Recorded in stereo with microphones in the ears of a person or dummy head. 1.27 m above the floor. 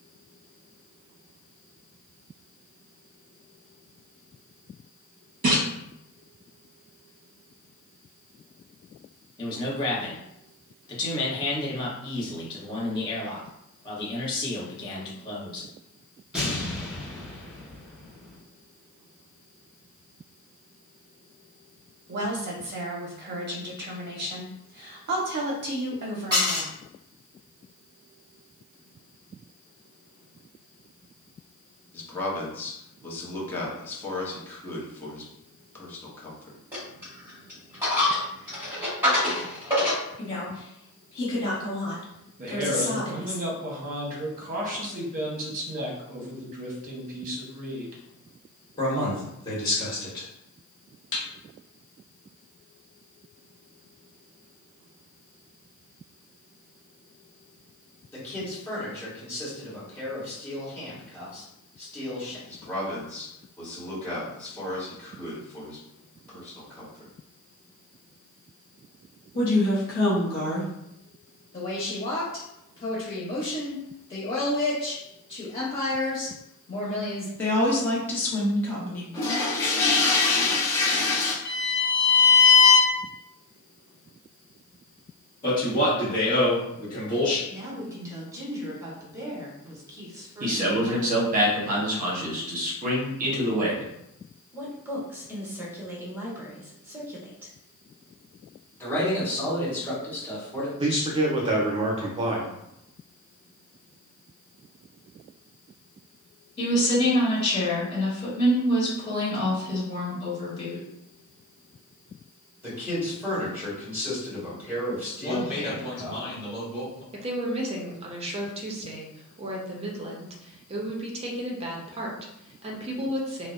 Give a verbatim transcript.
There was no grabbing. The two men handed him up easily to the one in the airlock, while the inner seal began to close. Well, said Sarah with courage and determination. I'll tell it to you over again. His province was to look out as far as he could for his personal comfort. You know, he could not go on. The heron, coming up behind her, cautiously bends its neck over the drifting piece of reed. For a month, they discussed it. The kid's furniture consisted of a pair of steel handcuffs, steel chains. His province was to look out as far as he could for his personal comfort. Would you have come, Gar? The way she walked, poetry in motion, the oil witch, two empires, more millions. They always liked to swim in company. But to what did they owe the convulsion? Now we can tell Ginger about the bear, was Keith's first. He settled himself back upon his haunches to spring into the wagon. What books in the circulating libraries circulate? The writing of solid instructive stuff for it. Please forget what that remark implied. He was sitting on a chair, and a footman was pulling off his warm overboot. The kid's furniture consisted of a pair of steel... One made up one's mind, the logbook. If they were missing on a Shrove Tuesday or at the Midland, it would be taken in bad part, and people would say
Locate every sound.
5.4 s a splash: 45° right (ahead or behind), 0.8 m
9.4 s a man speaking: 25° left (ahead or behind), 0.9 m
16.3 s an explosion: centre (ahead or behind), 1.0 m
22.1 s a woman speaking: 50° right (ahead or behind), 0.6 m
26.3 s dishes clattering: 25° right (ahead or behind), 1.4 m
31.9 s a man speaking: 10° left (ahead or behind), 0.7 m
36.7 s a dropped coin: 15° right (ahead or behind), 1.5 m
40.2 s a woman speaking: 25° left (ahead or behind), 1.7 m
42.4 s a man speaking: 40° right (ahead or behind), 0.9 m
48.8 s a man speaking: 20° left (ahead or behind), 1.5 m
51.1 s a snare drum: 60° left (ahead or behind), 0.6 m
58.1 s a man speaking: 10° left (ahead or behind), 1.5 m
62.5 s a man speaking: 10° left (ahead or behind), 1.4 m
69.3 s a woman speaking: 55° left (ahead or behind), 0.7 m
71.5 s a woman speaking: 45° left (ahead or behind), 0.8 m
77.4 s a woman speaking: 10° left (ahead or behind), 0.8 m
79.1 s a toilet flushing: 15° left (ahead or behind), 0.6 m
81.5 s a violin: 50° left (ahead or behind), 0.9 m
85.4 s a man speaking: 25° left (ahead or behind), 1.2 m
87.5 s a woman speaking: 15° right (ahead or behind), 0.8 m
90.4 s a man speaking: 40° right (ahead or behind), 0.9 m
94.5 s a woman speaking: 10° right (ahead or behind), 0.9 m
98.8 s a man speaking: 10° left (ahead or behind), 1.6 m
100.8 s a man speaking: 25° right (ahead or behind), 0.6 m
106.6 s a woman speaking: 30° left (ahead or behind), 1.8 m
112.6 s a man speaking: 5° right (ahead or behind), 1.5 m
115.2 s a man speaking: 30° left (ahead or behind), 1.7 m
117.1 s a woman speaking: 25° right (ahead or behind), 0.6 m